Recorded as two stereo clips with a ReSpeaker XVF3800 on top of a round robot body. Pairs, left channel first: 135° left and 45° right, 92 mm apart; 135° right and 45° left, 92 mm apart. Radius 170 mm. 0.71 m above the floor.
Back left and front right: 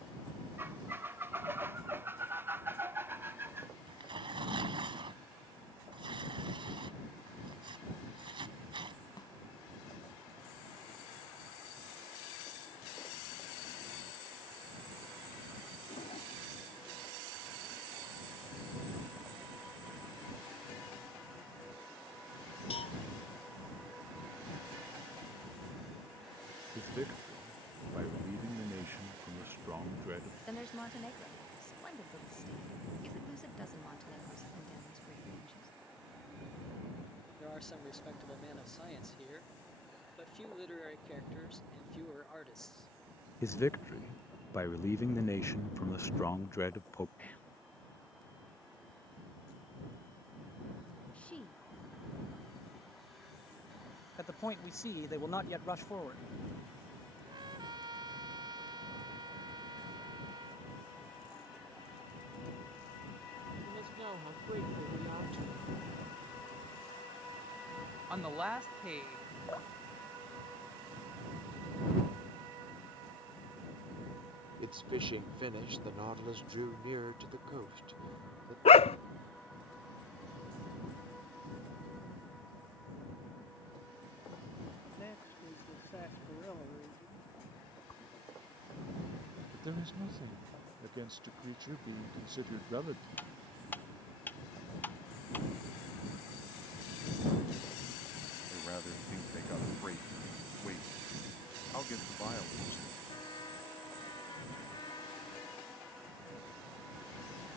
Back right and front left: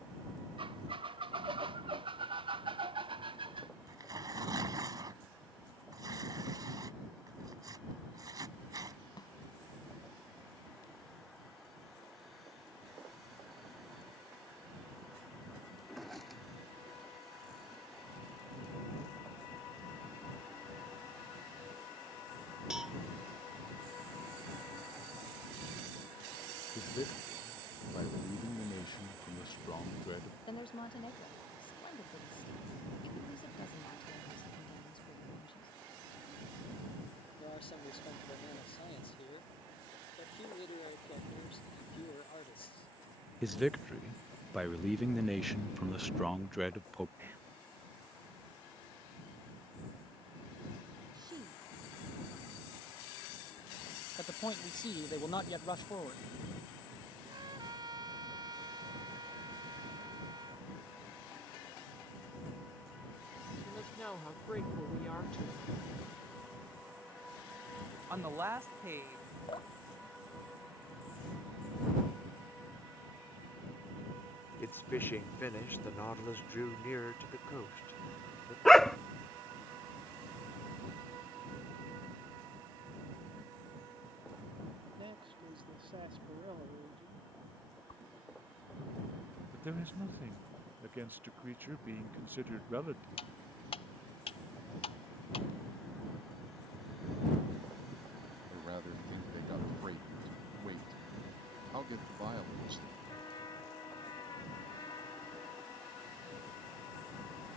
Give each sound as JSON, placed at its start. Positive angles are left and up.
{"t": 0.6, "sound": "a squeak", "azimuth_deg": 20}
{"t": 3.9, "sound": "tearing paper", "azimuth_deg": -10}
{"t": 9.2, "sound": "a snare drum", "azimuth_deg": 180}
{"t": 15.8, "sound": "a drawer", "azimuth_deg": 135}
{"t": 22.7, "sound": "a cowbell", "azimuth_deg": 130}
{"t": 26.8, "sound": "a man speaking", "azimuth_deg": -105}
{"t": 30.5, "sound": "a woman speaking", "azimuth_deg": -145}
{"t": 37.4, "sound": "a man speaking", "azimuth_deg": -140}
{"t": 43.4, "sound": "a man speaking", "azimuth_deg": 130}
{"t": 47.2, "sound": "whispering", "azimuth_deg": 80}
{"t": 51.1, "sound": "a woman speaking", "azimuth_deg": 60}
{"t": 54.2, "sound": "a man speaking", "azimuth_deg": -170}
{"t": 57.2, "sound": "a trumpet", "azimuth_deg": 0}
{"t": 63.6, "sound": "a woman speaking", "azimuth_deg": -55}
{"t": 68.1, "sound": "a woman speaking", "azimuth_deg": 20}
{"t": 69.5, "sound": "dripping", "azimuth_deg": -165}
{"t": 74.6, "sound": "a man speaking", "azimuth_deg": -70}
{"t": 78.7, "sound": "a dog barking", "azimuth_deg": 140}
{"t": 85.0, "sound": "a man speaking", "azimuth_deg": 70}
{"t": 87.9, "sound": "a whoosh", "azimuth_deg": -170}
{"t": 89.5, "sound": "a man speaking", "azimuth_deg": -20}
{"t": 93.2, "sound": "cutlery clinking", "azimuth_deg": -155}
{"t": 98.5, "sound": "a man speaking", "azimuth_deg": 70}
{"t": 103.1, "sound": "a trumpet", "azimuth_deg": 180}